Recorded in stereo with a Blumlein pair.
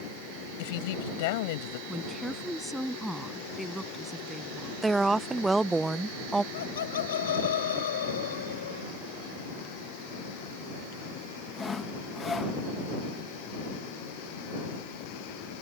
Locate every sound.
0.6 s a woman speaking: 50° left
1.9 s a woman speaking: 5° right
4.8 s a woman speaking: 10° right
6.5 s laughter: 65° left
11.6 s sawing: 10° left